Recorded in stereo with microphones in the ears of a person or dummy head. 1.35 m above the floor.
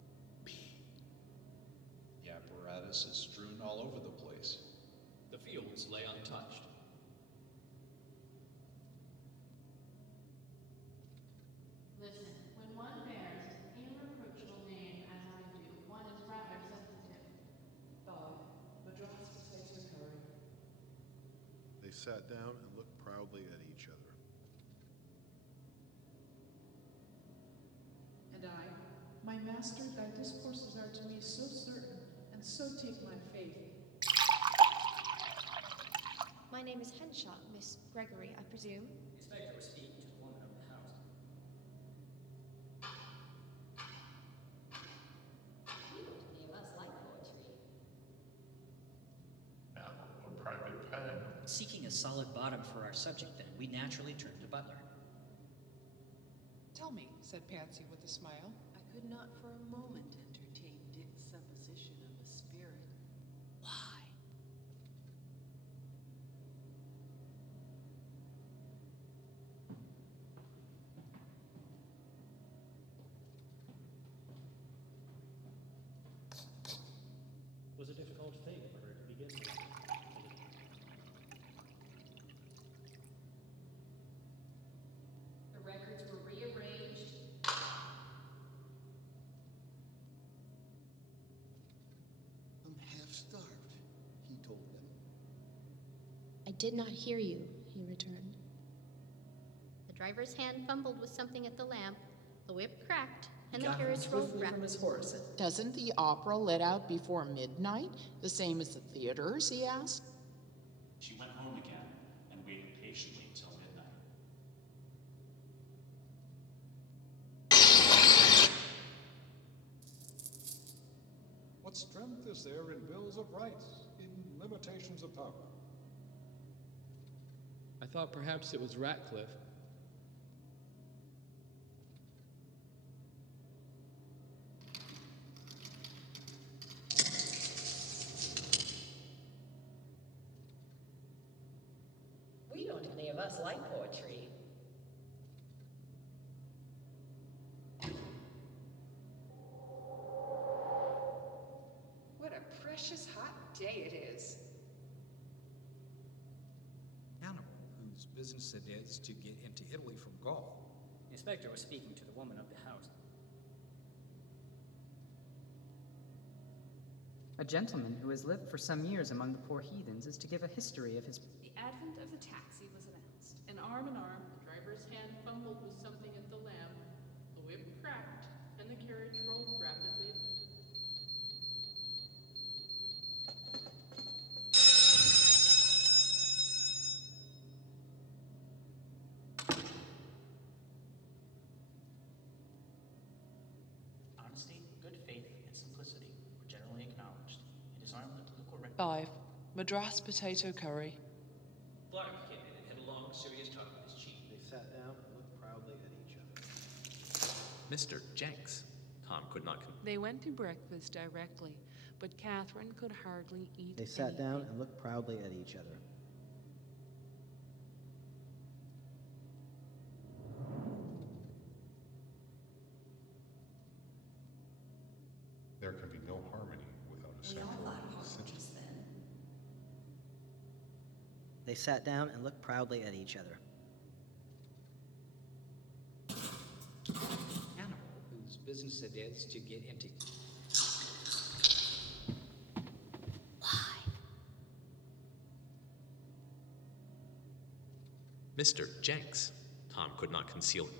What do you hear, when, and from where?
0.5 s whispering: 75° left (ahead or behind), 1.1 m
2.2 s a man speaking: 35° right (ahead or behind), 3 m
5.3 s a man speaking: 70° right (ahead or behind), 4 m
12.0 s a woman speaking: 15° right (ahead or behind), 9 m
18.1 s a woman speaking: 40° right (ahead or behind), 5 m
21.8 s a man speaking: 80° right, 0.9 m
28.3 s a woman speaking: 70° right (ahead or behind), 3.5 m
34.0 s a splash: 30° right (ahead or behind), 0.6 m
36.5 s a woman speaking: 40° right (ahead or behind), 2 m
39.1 s a man speaking: 60° right (ahead or behind), 7.5 m
42.8 s ticking: 5° left (ahead or behind), 6 m
45.9 s a woman speaking: 25° left (ahead or behind), 6 m
49.7 s a man speaking: 20° right (ahead or behind), 9.5 m
51.5 s a man speaking: 65° right (ahead or behind), 2.5 m
56.8 s a woman speaking: 25° right (ahead or behind), 1.5 m
58.7 s a woman speaking: 15° right (ahead or behind), 2.5 m
63.6 s whispering: centre (ahead or behind), 0.5 m
69.7 s footsteps: 60° right (ahead or behind), 3.5 m; by 76.2 s 30° right (ahead or behind), 8.5 m
76.3 s writing: 5° right (ahead or behind), 2.5 m
77.8 s a man speaking: 40° right (ahead or behind), 2.0 m
79.3 s a splash: 40° right (ahead or behind), 0.9 m
85.5 s a woman speaking: 15° right (ahead or behind), 9 m
87.4 s a clap: centre (ahead or behind), 5.5 m
92.6 s a man speaking: 65° right (ahead or behind), 2 m
96.5 s a woman speaking: 30° right (ahead or behind), 0.9 m
99.9 s a woman speaking: 85° right, 1.0 m
103.5 s a man speaking: 60° right (ahead or behind), 2.5 m
105.4 s a woman speaking: 25° right (ahead or behind), 0.7 m
111.0 s a man speaking: 55° right (ahead or behind), 7.5 m
117.5 s a bird: 25° left (ahead or behind), 1.3 m
119.8 s a dropped coin: 60° right (ahead or behind), 1.9 m
121.6 s a man speaking: 20° right (ahead or behind), 2 m
127.8 s a man speaking: 45° right (ahead or behind), 0.7 m
134.6 s typing on a keyboard: 50° right (ahead or behind), 5.5 m
136.9 s a bird: 75° right (ahead or behind), 4 m
142.5 s a woman speaking: 15° right (ahead or behind), 4.5 m
147.8 s a door slam: 20° right (ahead or behind), 8 m
149.3 s a whoosh: 40° right (ahead or behind), 8.5 m
152.2 s a woman speaking: 55° right (ahead or behind), 3.5 m
157.2 s a man speaking: 85° left, 1.1 m
161.1 s a man speaking: 50° right (ahead or behind), 1.5 m
167.4 s a man speaking: 75° left (ahead or behind), 0.7 m
171.4 s a woman speaking: 50° right (ahead or behind), 2 m
174.3 s a woman speaking: 85° right, 4.5 m
179.1 s an alarm clock: 55° right (ahead or behind), 1.4 m
184.5 s a bell: 55° right (ahead or behind), 2 m
189.4 s a door slam: 20° right (ahead or behind), 2 m
194.2 s a man speaking: 15° right (ahead or behind), 4.5 m
198.8 s a woman speaking: 5° left (ahead or behind), 0.7 m
201.9 s a man speaking: 85° right, 6 m
204.3 s a man speaking: 15° right (ahead or behind), 3.5 m
206.4 s footsteps: 65° right (ahead or behind), 5 m
207.7 s a man speaking: 50° left (ahead or behind), 0.9 m
209.8 s a woman speaking: 60° right (ahead or behind), 0.5 m
213.8 s a man speaking: 20° right (ahead or behind), 0.6 m
219.8 s a whoosh: 50° right (ahead or behind), 2.5 m
225.6 s a man speaking: 40° left (ahead or behind), 1.9 m
227.2 s a woman speaking: 50° right (ahead or behind), 6.5 m
231.5 s a man speaking: 65° right (ahead or behind), 0.6 m
236.1 s writing: 40° right (ahead or behind), 2.5 m
237.6 s a man speaking: 5° left (ahead or behind), 1.7 m
240.0 s chewing: 80° right, 7 m
242.1 s a cupboard door: 15° right (ahead or behind), 0.7 m
243.4 s whispering: 75° right (ahead or behind), 1.4 m
248.4 s a man speaking: 65° left (ahead or behind), 0.9 m